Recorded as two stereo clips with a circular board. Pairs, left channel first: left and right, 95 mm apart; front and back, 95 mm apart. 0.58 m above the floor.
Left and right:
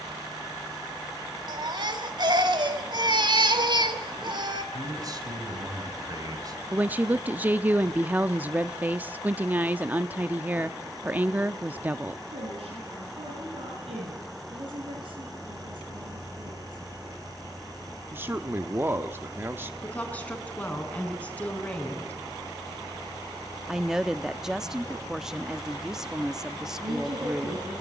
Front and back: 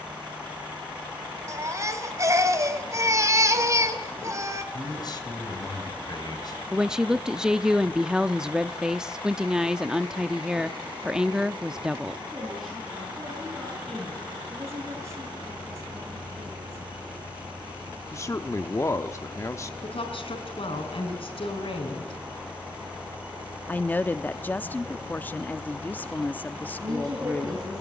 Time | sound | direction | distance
1.5 | a baby crying | 125° right | 1.7 m
4.7 | a man speaking | 40° right | 3.5 m
6.7 | a woman speaking | 115° right | 0.6 m
12.3 | a woman speaking | 95° right | 7 m
14.5 | a woman speaking | 120° right | 9 m
18.1 | a man speaking | 35° right | 0.9 m
19.8 | a woman speaking | 15° left | 4.5 m
23.7 | a woman speaking | 10° right | 0.6 m
26.8 | a woman speaking | 130° right | 4.5 m